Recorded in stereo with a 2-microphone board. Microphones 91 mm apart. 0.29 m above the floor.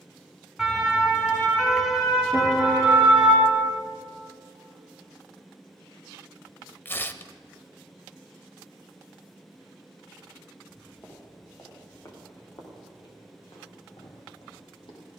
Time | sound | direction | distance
0.6 | a siren | 10° right (ahead or behind) | 3.5 m
2.3 | a piano | 45° left (ahead or behind) | 5 m
6.8 | tearing paper | 25° left (ahead or behind) | 0.5 m
10.7 | footsteps | 15° left (ahead or behind) | 5 m
13.9 | a thud | 50° left (ahead or behind) | 4.5 m